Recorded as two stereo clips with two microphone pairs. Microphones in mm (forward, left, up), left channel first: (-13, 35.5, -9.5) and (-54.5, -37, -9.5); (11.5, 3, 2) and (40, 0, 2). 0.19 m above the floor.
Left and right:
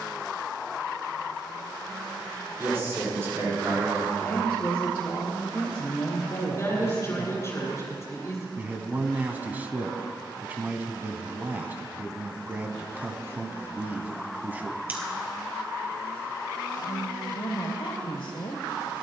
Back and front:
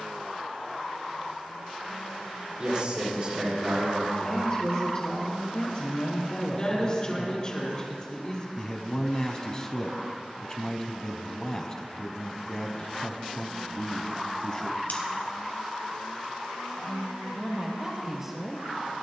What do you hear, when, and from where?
2.6 s a man speaking: 60° right, 5.5 m
4.2 s a woman speaking: 135° left, 5 m
6.4 s a woman speaking: 115° left, 5.5 m
8.6 s a man speaking: 155° right, 1.2 m
14.9 s scissors: 170° left, 2.5 m
16.8 s a woman speaking: 70° left, 3.5 m